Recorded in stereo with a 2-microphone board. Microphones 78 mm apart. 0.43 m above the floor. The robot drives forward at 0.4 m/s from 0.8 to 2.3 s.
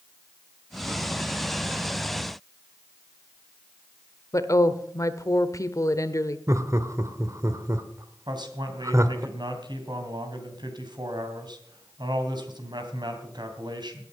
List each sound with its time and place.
4.3 s a woman speaking: 45° left (ahead or behind), 1.0 m
6.5 s laughter: 40° right (ahead or behind), 1.2 m
8.3 s a man speaking: 65° right (ahead or behind), 2.5 m